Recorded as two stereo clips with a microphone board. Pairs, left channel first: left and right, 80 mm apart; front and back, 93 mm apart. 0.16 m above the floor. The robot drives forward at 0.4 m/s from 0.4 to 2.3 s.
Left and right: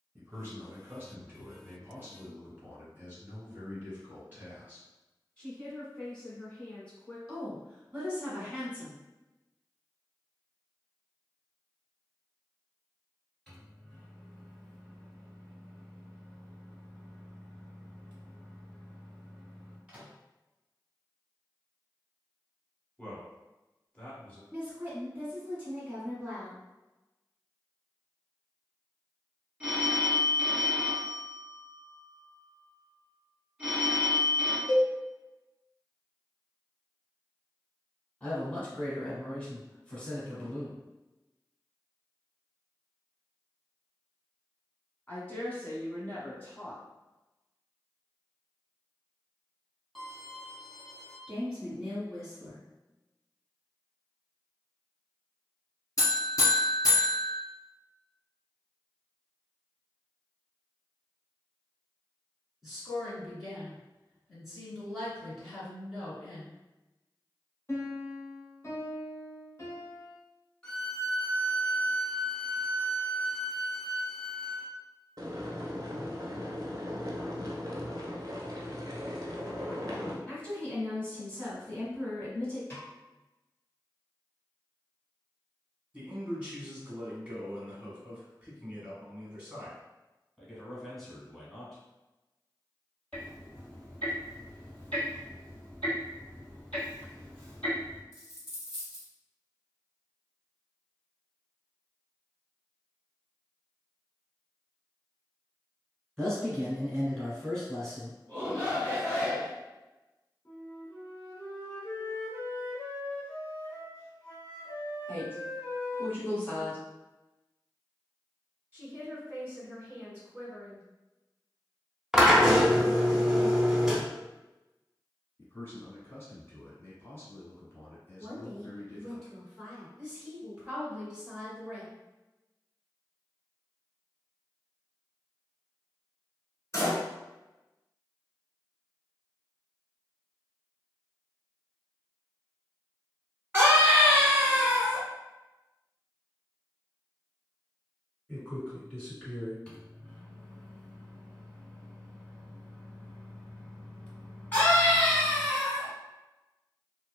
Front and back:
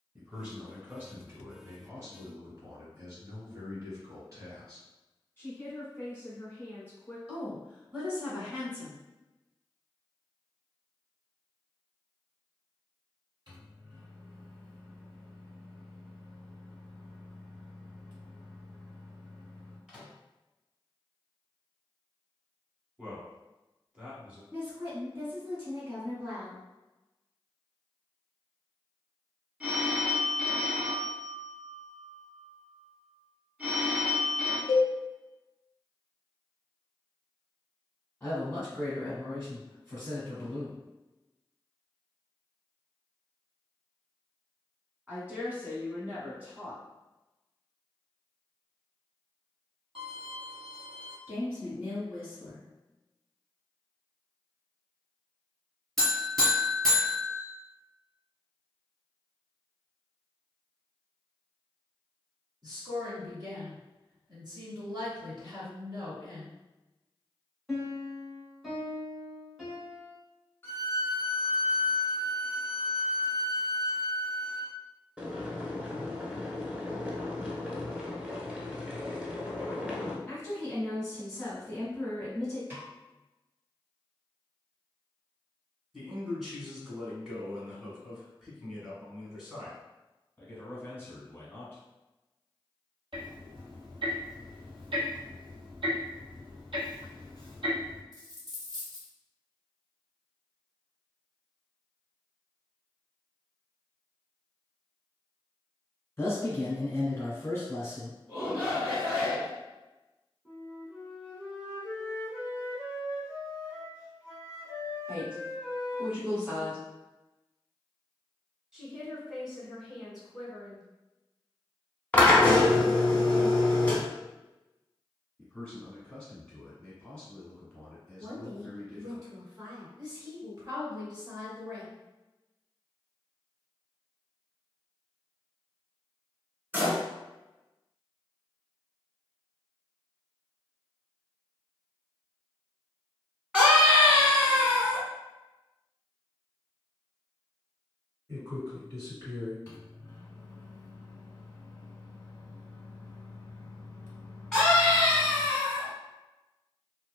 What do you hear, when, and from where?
0.1 s a man speaking: 110° right, 1.2 m; by 4.8 s 145° right, 1.6 m
5.4 s a woman speaking: 30° left, 1.1 m
7.3 s a woman speaking: 140° right, 1.2 m
13.5 s a microwave: 170° left, 1.6 m
19.9 s a microwave: 110° right, 1.0 m
23.0 s a man speaking: 130° left, 1.1 m
24.5 s a woman speaking: 140° right, 1.5 m
29.6 s a phone ringing: 130° right, 0.7 m
34.7 s a cowbell: 160° left, 1.1 m
38.2 s a man speaking: 40° left, 1.1 m
45.1 s a woman speaking: 130° left, 1.1 m
50.0 s a violin: 175° left, 1.1 m
51.3 s a woman speaking: 145° right, 1.7 m
56.0 s a buzzer: 85° left, 1.7 m
62.6 s a woman speaking: 175° right, 1.7 m
67.7 s a piano: 95° left, 1.0 m
70.6 s a violin: 15° left, 0.8 m
75.2 s boiling: 105° right, 0.5 m
80.3 s a woman speaking: 55° left, 1.3 m
82.7 s a snare drum: 130° left, 1.8 m
85.9 s a man speaking: 110° right, 1.0 m
90.4 s a man speaking: 5° left, 1.0 m
93.1 s ticking: 165° left, 1.2 m
98.1 s a dropped coin: 145° left, 1.3 m
106.2 s a man speaking: 15° left, 1.1 m
108.3 s a shout: 135° left, 1.4 m
110.5 s a flute: 115° left, 1.0 m
115.1 s a woman speaking: 120° left, 1.2 m
118.7 s a woman speaking: 110° right, 1.3 m
122.1 s a drill: 25° right, 0.6 m
125.4 s a man speaking: 70° left, 1.1 m
128.2 s a woman speaking: 170° left, 1.9 m
130.0 s a woman speaking: 165° right, 1.7 m
136.7 s a door slam: 120° left, 1.3 m
143.5 s a scream: 120° right, 1.3 m
148.3 s a man speaking: 165° left, 1.9 m
149.7 s a microwave: 20° left, 1.0 m
154.5 s a scream: 75° left, 1.1 m